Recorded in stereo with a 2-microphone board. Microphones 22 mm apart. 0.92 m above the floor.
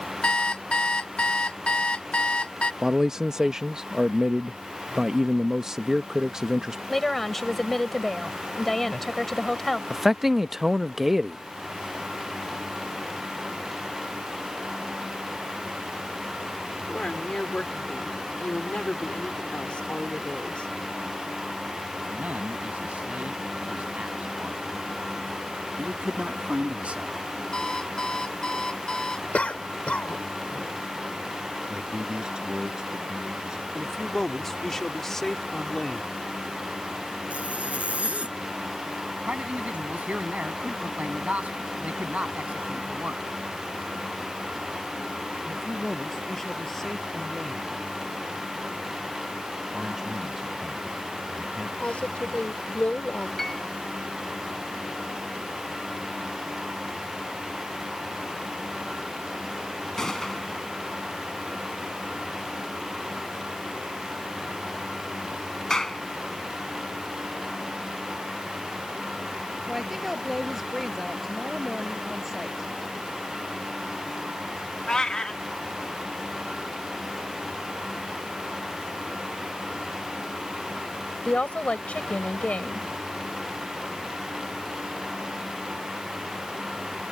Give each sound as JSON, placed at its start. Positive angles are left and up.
{"t": 0.2, "sound": "an alarm clock", "side_deg": 60}
{"t": 2.8, "sound": "a man speaking", "side_deg": -25}
{"t": 6.9, "sound": "a woman speaking", "side_deg": 10}
{"t": 9.9, "sound": "a man speaking", "side_deg": -15}
{"t": 16.9, "sound": "a woman speaking", "side_deg": 55}
{"t": 22.1, "sound": "a man speaking", "side_deg": -75}
{"t": 25.8, "sound": "a man speaking", "side_deg": -70}
{"t": 27.5, "sound": "an alarm clock", "side_deg": 35}
{"t": 29.3, "sound": "a cough", "side_deg": 75}
{"t": 31.7, "sound": "a man speaking", "side_deg": -35}
{"t": 33.7, "sound": "a man speaking", "side_deg": 15}
{"t": 37.3, "sound": "a zipper", "side_deg": -70}
{"t": 39.3, "sound": "a man speaking", "side_deg": -80}
{"t": 45.4, "sound": "a man speaking", "side_deg": 15}
{"t": 49.7, "sound": "a man speaking", "side_deg": -20}
{"t": 51.8, "sound": "a woman speaking", "side_deg": 65}
{"t": 53.4, "sound": "a piano", "side_deg": 10}
{"t": 60.0, "sound": "a gunshot", "side_deg": 20}
{"t": 65.7, "sound": "a clap", "side_deg": 25}
{"t": 69.7, "sound": "a woman speaking", "side_deg": -10}
{"t": 74.9, "sound": "a cat meowing", "side_deg": 35}
{"t": 81.2, "sound": "a woman speaking", "side_deg": 70}